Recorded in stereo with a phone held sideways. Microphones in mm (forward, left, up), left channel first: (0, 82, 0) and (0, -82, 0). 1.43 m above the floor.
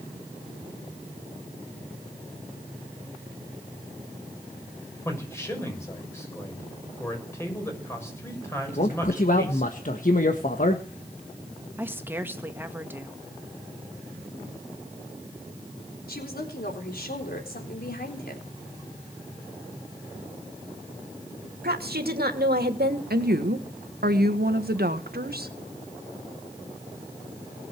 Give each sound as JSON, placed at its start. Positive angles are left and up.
{"t": 5.0, "sound": "a man speaking", "side_deg": 15, "distance_m": 6.0}
{"t": 8.7, "sound": "a man speaking", "side_deg": 60, "distance_m": 1.4}
{"t": 11.8, "sound": "a woman speaking", "side_deg": -15, "distance_m": 1.7}
{"t": 16.1, "sound": "a woman speaking", "side_deg": 75, "distance_m": 4.0}
{"t": 21.6, "sound": "a woman speaking", "side_deg": -90, "distance_m": 2.0}
{"t": 23.1, "sound": "a woman speaking", "side_deg": -85, "distance_m": 1.5}